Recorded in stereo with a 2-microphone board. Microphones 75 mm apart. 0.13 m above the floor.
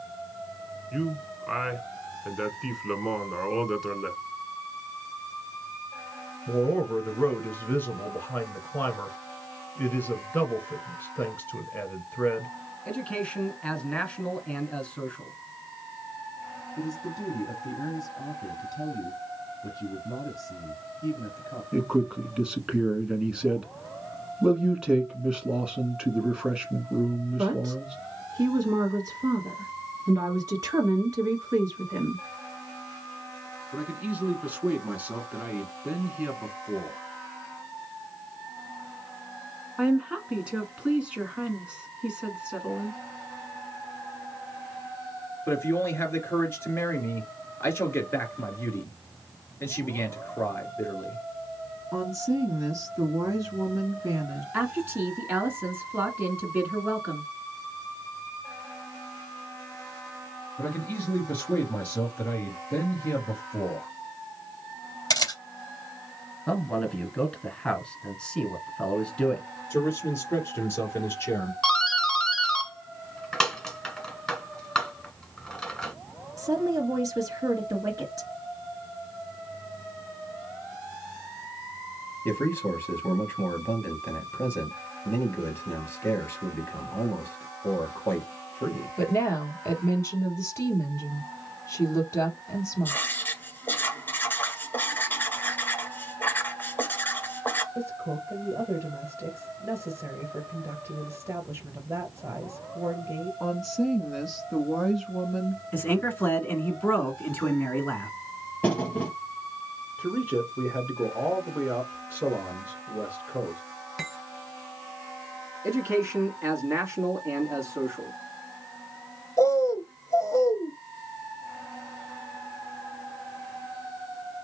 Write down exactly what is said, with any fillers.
You, I, and that thief Lamond are all that are left. Moreover, the road is visible behind the climber. It is of double thickness, thanks to an added thread. Education as national and as social. It is the duty of the earnest author to tell you what you would not have seen, even at the cover. It quickly disappeared, and he said, "Will you take Miss Lawson to the refreshment room, Miss but Lawrence?" He was Margaret's father, and I was determined to be pleased with him. But I could easily persuade myself that I had been here before. "I am happy to have pleased your Highness," he said steadily. "But if you only have the courage to marry me, I shall get back my beauty." And she began to cry bitterly. On saying this, the wise woman vanished. After tea, the Allisons flocked in to bid her welcome. But I could easily persuade myself that I had been here before. Some one of you go to the house and see what the fellow is doing. Sir Richmond stretched himself in his chair. Suddenly a voice was heard at the wicket. If resources were much more abundant than at present, many goods now scarce would become almost, or quite, free. But now, at mention of the steam engine, she looked up and smiled. This cook and the other domestics, necessary for conducting an establishment of that size, were engaged. On saying this, the wise woman... His anger fled, and he broke into a merry laugh. To reach it, we had to go all the way up Ceylon's west coast. Education as national and as social.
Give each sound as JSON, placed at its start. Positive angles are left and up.
{"t": 0.9, "sound": "a man speaking", "side_deg": 0, "distance_m": 1.1}
{"t": 6.5, "sound": "a man speaking", "side_deg": 25, "distance_m": 1.2}
{"t": 12.8, "sound": "a man speaking", "side_deg": 15, "distance_m": 1.4}
{"t": 16.8, "sound": "a man speaking", "side_deg": 50, "distance_m": 3.0}
{"t": 21.7, "sound": "a man speaking", "side_deg": -10, "distance_m": 1.1}
{"t": 27.4, "sound": "a woman speaking", "side_deg": -45, "distance_m": 1.7}
{"t": 33.7, "sound": "a man speaking", "side_deg": -20, "distance_m": 1.1}
{"t": 39.8, "sound": "a woman speaking", "side_deg": -10, "distance_m": 1.6}
{"t": 45.5, "sound": "a man speaking", "side_deg": 35, "distance_m": 2.0}
{"t": 51.9, "sound": "a woman speaking", "side_deg": -40, "distance_m": 2.0}
{"t": 54.5, "sound": "a woman speaking", "side_deg": -25, "distance_m": 1.8}
{"t": 60.6, "sound": "a man speaking", "side_deg": 25, "distance_m": 2.0}
{"t": 65.1, "sound": "a camera shutter", "side_deg": 55, "distance_m": 3.0}
{"t": 66.5, "sound": "a man speaking", "side_deg": 15, "distance_m": 1.4}
{"t": 69.7, "sound": "a man speaking", "side_deg": 35, "distance_m": 3.0}
{"t": 71.6, "sound": "a doorbell", "side_deg": 5, "distance_m": 1.5}
{"t": 76.4, "sound": "a woman speaking", "side_deg": -50, "distance_m": 1.8}
{"t": 82.2, "sound": "a man speaking", "side_deg": 30, "distance_m": 2.5}
{"t": 89.0, "sound": "a woman speaking", "side_deg": 35, "distance_m": 3.0}
{"t": 92.8, "sound": "writing", "side_deg": 25, "distance_m": 1.0}
{"t": 97.8, "sound": "a woman speaking", "side_deg": -30, "distance_m": 1.9}
{"t": 103.4, "sound": "a woman speaking", "side_deg": 0, "distance_m": 1.1}
{"t": 105.7, "sound": "a man speaking", "side_deg": 25, "distance_m": 1.5}
{"t": 108.6, "sound": "a thud", "side_deg": 20, "distance_m": 1.7}
{"t": 110.0, "sound": "a man speaking", "side_deg": -25, "distance_m": 1.6}
{"t": 114.0, "sound": "cutlery clinking", "side_deg": 0, "distance_m": 0.7}
{"t": 115.6, "sound": "a man speaking", "side_deg": -35, "distance_m": 1.6}
{"t": 119.4, "sound": "a bird", "side_deg": 45, "distance_m": 0.7}